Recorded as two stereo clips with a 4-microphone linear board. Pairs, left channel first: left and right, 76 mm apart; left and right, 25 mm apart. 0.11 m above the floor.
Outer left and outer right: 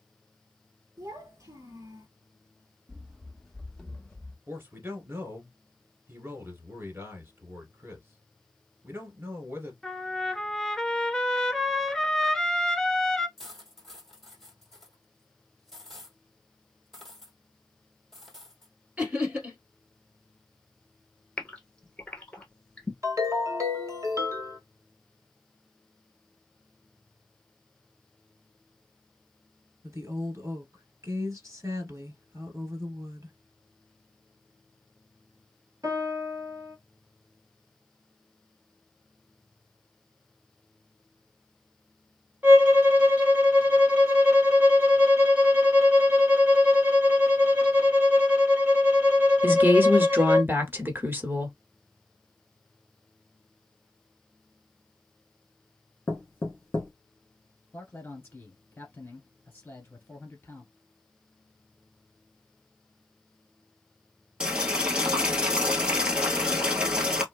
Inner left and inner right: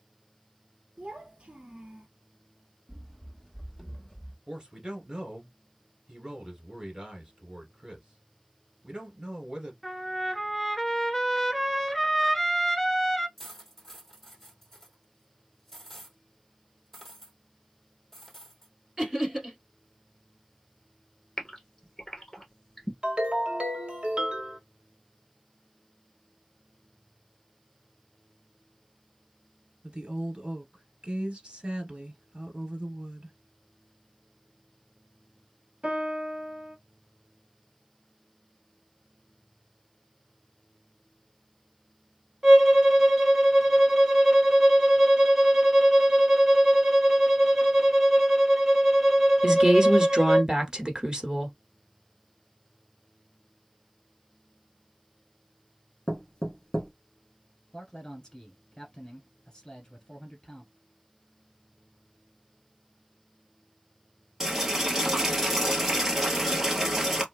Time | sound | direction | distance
1.0 | a child speaking | 45° right (ahead or behind) | 1.6 m
2.9 | running footsteps | 15° right (ahead or behind) | 1.1 m
4.5 | a man speaking | 30° right (ahead or behind) | 1.7 m
9.8 | a trumpet | 5° left (ahead or behind) | 0.6 m
13.4 | cutlery clinking | 5° left (ahead or behind) | 1.7 m
19.0 | laughter | 15° right (ahead or behind) | 2 m
21.4 | a gasp | 15° left (ahead or behind) | 1.3 m
23.0 | a ringtone | 40° right (ahead or behind) | 1.4 m
29.8 | a woman speaking | 40° right (ahead or behind) | 1.6 m
35.8 | a piano | 45° right (ahead or behind) | 1.4 m
42.4 | a violin | 20° right (ahead or behind) | 1.3 m
49.4 | a woman speaking | 30° right (ahead or behind) | 1.2 m
56.1 | knocking | 30° left (ahead or behind) | 1.4 m
57.7 | a man speaking | 25° left (ahead or behind) | 1.3 m
64.4 | boiling | 15° right (ahead or behind) | 1.2 m